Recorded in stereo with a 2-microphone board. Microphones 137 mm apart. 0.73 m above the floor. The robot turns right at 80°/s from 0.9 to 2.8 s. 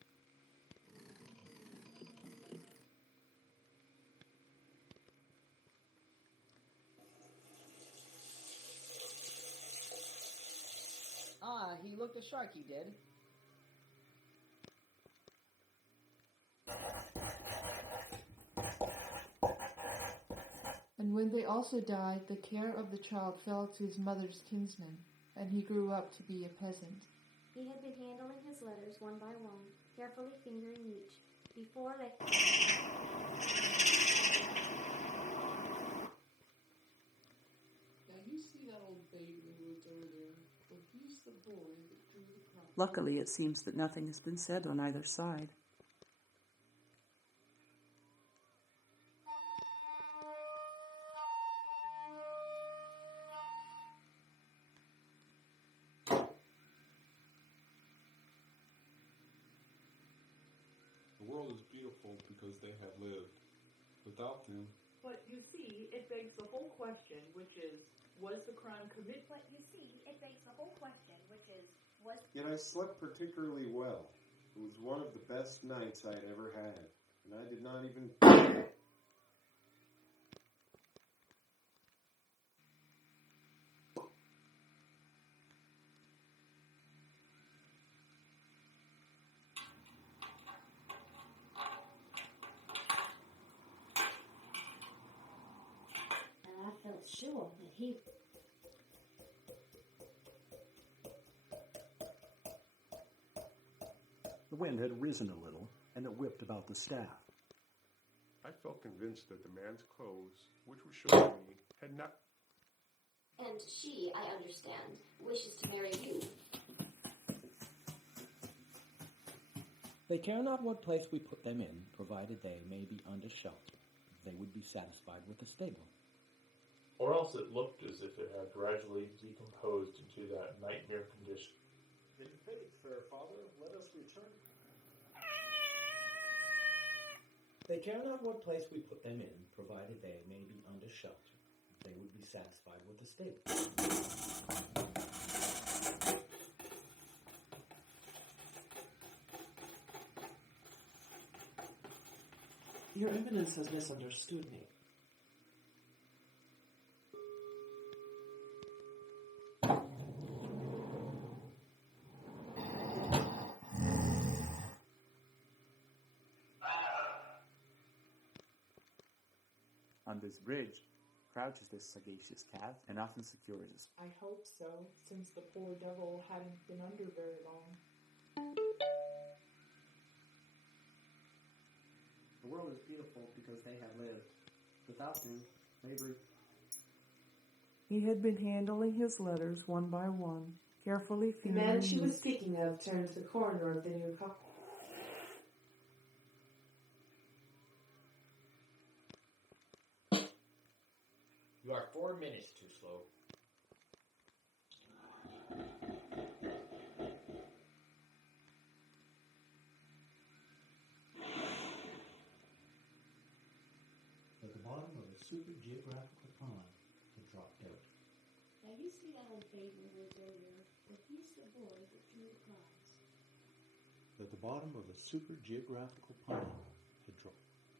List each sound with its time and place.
7.0 s a running tap: 65° right (ahead or behind), 3 m
11.4 s a man speaking: 35° right (ahead or behind), 1.1 m
16.7 s writing: 15° right (ahead or behind), 6 m
21.0 s a woman speaking: 35° right (ahead or behind), 1.2 m
27.6 s a woman speaking: centre (ahead or behind), 1.8 m
32.2 s a bird: 70° left (ahead or behind), 0.9 m
38.1 s a woman speaking: 40° right (ahead or behind), 2.5 m
42.8 s a woman speaking: 20° left (ahead or behind), 0.7 m
49.3 s a flute: 40° right (ahead or behind), 1.9 m
56.1 s a door slam: 45° right (ahead or behind), 3.5 m
61.2 s a man speaking: 55° right (ahead or behind), 1.9 m
65.0 s a woman speaking: 15° left (ahead or behind), 2 m
69.3 s a woman speaking: 15° right (ahead or behind), 4 m
72.3 s a man speaking: 25° left (ahead or behind), 2 m
78.2 s hammering: 40° left (ahead or behind), 3.5 m
84.0 s a pop: 5° right (ahead or behind), 2.5 m
89.6 s scissors: 50° right (ahead or behind), 1.0 m
96.4 s a woman speaking: 70° right (ahead or behind), 5 m
98.1 s tapping: 70° right (ahead or behind), 4.5 m
104.5 s a man speaking: 25° right (ahead or behind), 1.0 m
108.4 s a man speaking: centre (ahead or behind), 1.1 m
111.1 s a door slam: 45° right (ahead or behind), 1.7 m
113.4 s a woman speaking: 45° right (ahead or behind), 7 m
115.6 s footsteps: 15° left (ahead or behind), 0.8 m; by 120.0 s 30° right (ahead or behind), 3 m
120.1 s a man speaking: 50° right (ahead or behind), 0.7 m
127.0 s a man speaking: 45° right (ahead or behind), 4 m
132.2 s a man speaking: 30° right (ahead or behind), 4.5 m
134.4 s a cat meowing: 15° right (ahead or behind), 0.8 m
137.7 s a man speaking: 75° right (ahead or behind), 2.5 m
143.5 s writing: centre (ahead or behind), 2.0 m
146.3 s writing: 5° left (ahead or behind), 2.5 m
152.9 s a woman speaking: 70° right (ahead or behind), 1.8 m
157.1 s a bell: 60° right (ahead or behind), 1.6 m
159.6 s a sliding door: 45° right (ahead or behind), 1.3 m
162.6 s snoring: 80° right, 1.6 m
166.6 s an alarm: 45° right (ahead or behind), 6.5 m
170.1 s a man speaking: 25° right (ahead or behind), 0.8 m
174.0 s a woman speaking: 70° right (ahead or behind), 2 m
178.4 s a ringtone: 45° left (ahead or behind), 0.8 m
182.4 s a man speaking: 25° right (ahead or behind), 1.9 m
185.1 s a clink: 25° right (ahead or behind), 2.5 m
187.9 s a woman speaking: 20° left (ahead or behind), 0.8 m
191.4 s a woman speaking: 65° right (ahead or behind), 2.5 m
194.4 s a zipper: 20° right (ahead or behind), 2.5 m
200.1 s a snare drum: 45° left (ahead or behind), 0.8 m
201.6 s a man speaking: 75° right (ahead or behind), 2.5 m
204.7 s laughter: 60° right (ahead or behind), 5.5 m
211.1 s a whoosh: 50° left (ahead or behind), 0.9 m
214.4 s a man speaking: 50° right (ahead or behind), 3.5 m
218.6 s a woman speaking: 55° right (ahead or behind), 6 m
224.2 s a man speaking: 60° right (ahead or behind), 1.2 m
226.3 s a thud: 50° right (ahead or behind), 5.5 m